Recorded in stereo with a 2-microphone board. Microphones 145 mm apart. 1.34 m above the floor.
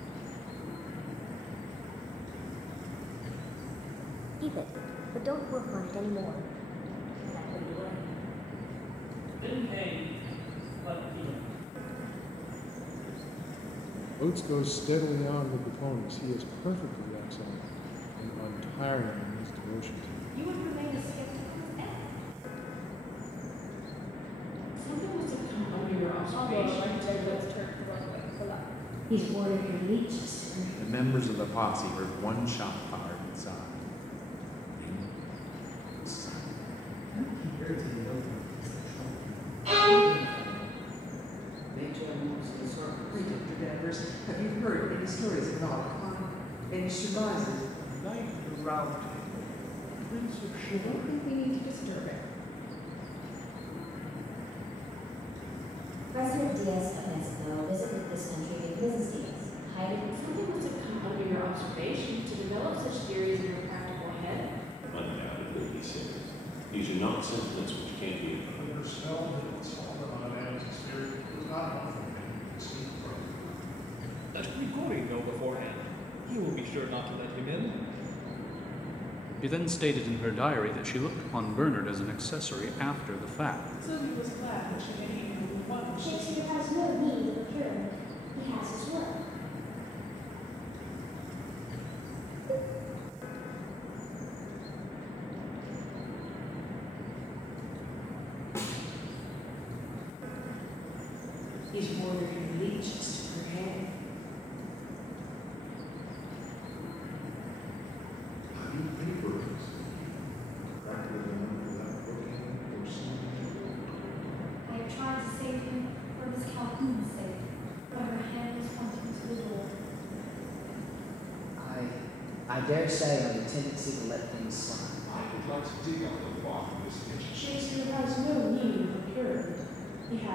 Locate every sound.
4.4 s a woman speaking: 45° right (ahead or behind), 0.7 m; by 8.1 s 15° left (ahead or behind), 3.5 m
9.3 s a man speaking: 30° right (ahead or behind), 3 m
14.2 s a man speaking: 50° left (ahead or behind), 0.6 m
20.3 s a woman speaking: 75° right (ahead or behind), 3 m
24.8 s a woman speaking: 80° left, 4 m
26.3 s a woman speaking: 50° left (ahead or behind), 1.9 m
29.1 s a woman speaking: 45° right (ahead or behind), 1.3 m
30.8 s a man speaking: 20° left (ahead or behind), 1.2 m
37.1 s a man speaking: 20° left (ahead or behind), 3.5 m
39.6 s a violin: 55° right (ahead or behind), 2.5 m
41.7 s a man speaking: 55° right (ahead or behind), 3.5 m
43.1 s a woman speaking: 30° left (ahead or behind), 2.5 m
47.8 s a man speaking: 10° left (ahead or behind), 2.0 m
50.7 s a woman speaking: 70° left (ahead or behind), 1.1 m
56.1 s a woman speaking: 60° right (ahead or behind), 4.5 m
60.1 s a woman speaking: 80° right, 4 m
64.9 s a man speaking: 60° left (ahead or behind), 2.5 m
68.5 s a man speaking: 25° left (ahead or behind), 4 m
74.3 s a man speaking: 80° right, 1.3 m
79.4 s a man speaking: 5° left (ahead or behind), 0.7 m
83.8 s a woman speaking: 65° left (ahead or behind), 2.5 m
86.0 s a woman speaking: 70° right (ahead or behind), 4 m
92.5 s dishes clattering: 65° right (ahead or behind), 1.7 m
98.5 s a snare drum: 20° left (ahead or behind), 1.2 m
101.7 s a woman speaking: 40° left (ahead or behind), 3.5 m
108.5 s a man speaking: 85° left, 3 m
114.7 s a woman speaking: 65° right (ahead or behind), 5.5 m
121.6 s a man speaking: 25° right (ahead or behind), 1.1 m
125.1 s a man speaking: 85° left, 6 m
127.3 s a woman speaking: 80° right, 3.5 m